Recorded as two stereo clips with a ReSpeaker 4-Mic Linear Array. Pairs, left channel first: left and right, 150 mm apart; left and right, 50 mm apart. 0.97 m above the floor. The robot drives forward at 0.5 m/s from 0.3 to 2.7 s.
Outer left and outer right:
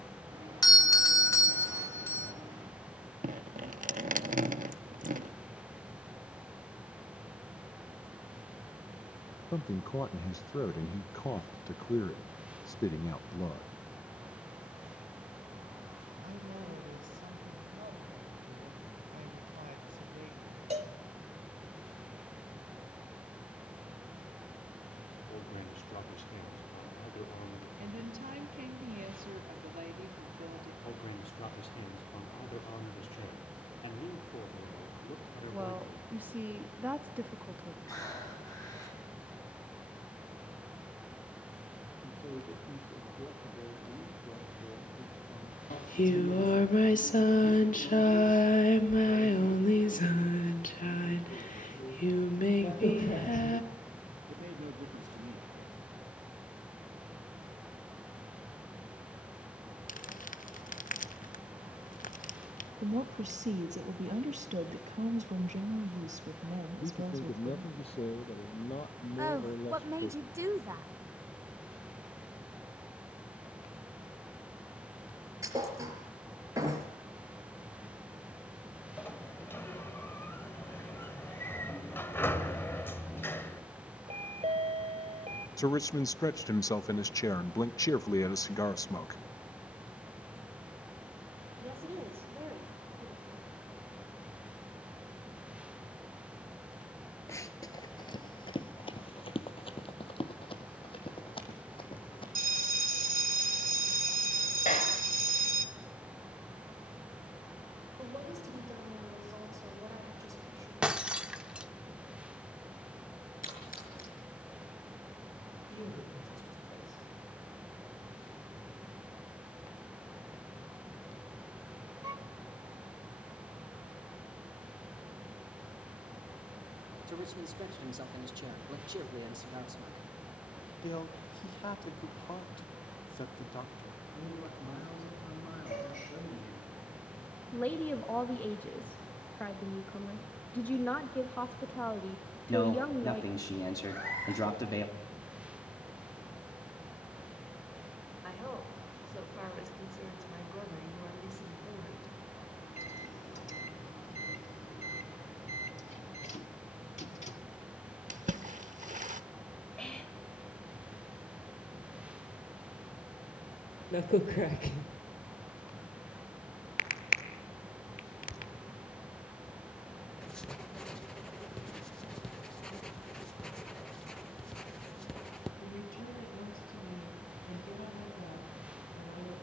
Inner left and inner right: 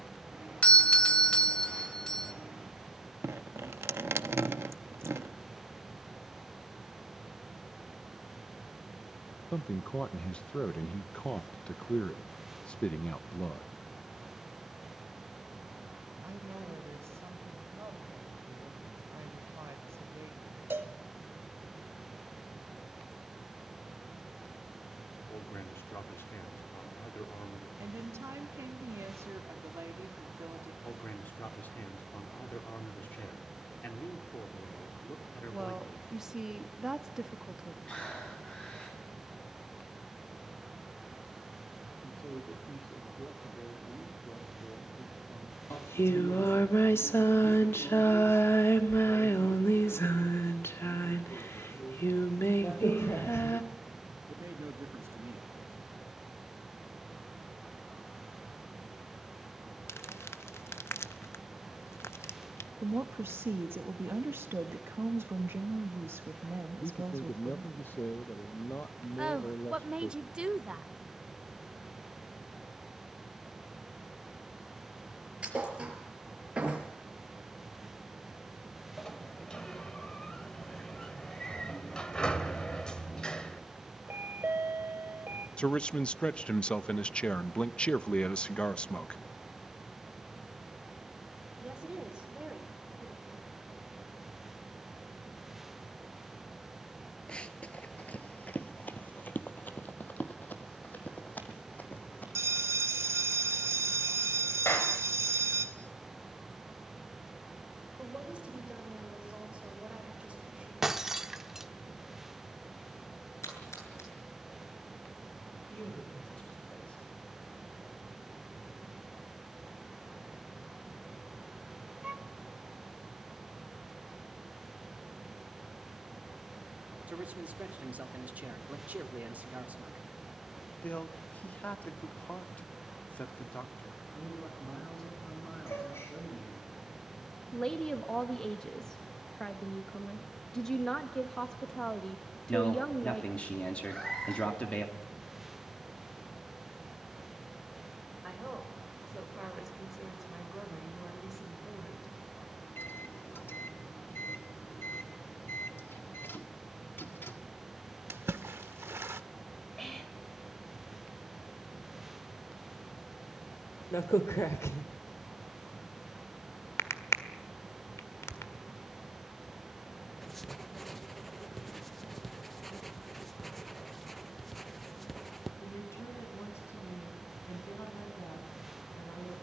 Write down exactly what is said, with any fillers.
Something caught in his throat and he coughed to clear it, spitting out blood. I know it is something helpful here, and hard to breathe. Old man struck his hand. I had to, um... And in time came the answer of the lady who filled the... Old man struck his hand on either arm of his chair, and leaned forward a little, looked at her well, blankly. You see, that's difficult to... You are my sunshine, my only sunshine. You make me happy. It made no difference to me, of course. From what proceeds, it will be understood that combs when general use with men as well as with women. Nothing to say that is not more oh, or less what made you do that? Sir Richmond stretched himself in his chair and blinked cheerfully at his cigar smoke. Yes, it is. Very. But what is to be done when it involves the what I have just pictured? Sir Richmond stretched himself in his chair and blinked cheerfully at his cigar smoke. Bill, he's got a good heart, said the doctor. We've walked miles upon miles in Birmingham. Lady of all the ages, cried the newcomer, did you not give hospitality to no, a young knight? Nothing, she answered, and dropped the veil. I hope, so far as concerns my brother, you are misinformed. Knuckle cracking.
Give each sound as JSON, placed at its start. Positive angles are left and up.
{"t": 0.6, "sound": "a doorbell", "side_deg": 30, "distance_m": 0.8}
{"t": 3.2, "sound": "dripping", "side_deg": -70, "distance_m": 0.9}
{"t": 9.5, "sound": "a man speaking", "side_deg": 25, "distance_m": 0.8}
{"t": 16.2, "sound": "a woman speaking", "side_deg": -70, "distance_m": 3.5}
{"t": 20.7, "sound": "a cowbell", "side_deg": -45, "distance_m": 2.0}
{"t": 25.3, "sound": "a man speaking", "side_deg": 60, "distance_m": 2.5}
{"t": 27.8, "sound": "a woman speaking", "side_deg": -75, "distance_m": 2.5}
{"t": 30.8, "sound": "a man speaking", "side_deg": 40, "distance_m": 1.9}
{"t": 35.5, "sound": "a woman speaking", "side_deg": -10, "distance_m": 1.5}
{"t": 37.9, "sound": "breathing", "side_deg": 25, "distance_m": 8.5}
{"t": 42.0, "sound": "a man speaking", "side_deg": 15, "distance_m": 2.5}
{"t": 45.7, "sound": "singing", "side_deg": 65, "distance_m": 1.6}
{"t": 52.6, "sound": "a crack", "side_deg": 65, "distance_m": 6.0}
{"t": 54.3, "sound": "a man speaking", "side_deg": -60, "distance_m": 1.8}
{"t": 59.9, "sound": "crumpling", "side_deg": 70, "distance_m": 0.7}
{"t": 62.8, "sound": "a woman speaking", "side_deg": -55, "distance_m": 1.6}
{"t": 66.8, "sound": "a man speaking", "side_deg": 45, "distance_m": 0.6}
{"t": 69.2, "sound": "a woman speaking", "side_deg": -20, "distance_m": 0.6}
{"t": 75.4, "sound": "a thud", "side_deg": -20, "distance_m": 5.0}
{"t": 79.0, "sound": "a sliding door", "side_deg": 15, "distance_m": 1.7}
{"t": 84.1, "sound": "a chime", "side_deg": -55, "distance_m": 1.4}
{"t": 85.6, "sound": "a man speaking", "side_deg": 25, "distance_m": 0.6}
{"t": 91.6, "sound": "a woman speaking", "side_deg": -15, "distance_m": 3.5}
{"t": 97.3, "sound": "running footsteps", "side_deg": 20, "distance_m": 1.0}
{"t": 102.3, "sound": "a bell", "side_deg": -75, "distance_m": 2.5}
{"t": 104.7, "sound": "a clap", "side_deg": 65, "distance_m": 4.5}
{"t": 108.0, "sound": "a woman speaking", "side_deg": -25, "distance_m": 5.0}
{"t": 110.8, "sound": "breaking glass", "side_deg": -5, "distance_m": 1.0}
{"t": 113.4, "sound": "a splash", "side_deg": 80, "distance_m": 9.0}
{"t": 115.7, "sound": "a man speaking", "side_deg": 25, "distance_m": 4.5}
{"t": 122.0, "sound": "a violin", "side_deg": -25, "distance_m": 1.1}
{"t": 127.1, "sound": "a man speaking", "side_deg": -30, "distance_m": 2.5}
{"t": 130.8, "sound": "a man speaking", "side_deg": 35, "distance_m": 1.7}
{"t": 134.2, "sound": "a man speaking", "side_deg": 15, "distance_m": 8.5}
{"t": 135.7, "sound": "a gasp", "side_deg": 65, "distance_m": 6.5}
{"t": 137.5, "sound": "a woman speaking", "side_deg": 10, "distance_m": 1.4}
{"t": 142.5, "sound": "a man speaking", "side_deg": 25, "distance_m": 2.5}
{"t": 143.8, "sound": "a cat meowing", "side_deg": 15, "distance_m": 9.0}
{"t": 148.2, "sound": "a woman speaking", "side_deg": 0, "distance_m": 4.0}
{"t": 152.6, "sound": "a microwave", "side_deg": 55, "distance_m": 1.7}
{"t": 158.1, "sound": "a splash", "side_deg": -60, "distance_m": 0.9}
{"t": 159.8, "sound": "whispering", "side_deg": 5, "distance_m": 3.5}
{"t": 163.9, "sound": "a crack", "side_deg": 75, "distance_m": 1.6}
{"t": 170.2, "sound": "writing", "side_deg": 5, "distance_m": 0.8}
{"t": 175.6, "sound": "a woman speaking", "side_deg": 75, "distance_m": 7.5}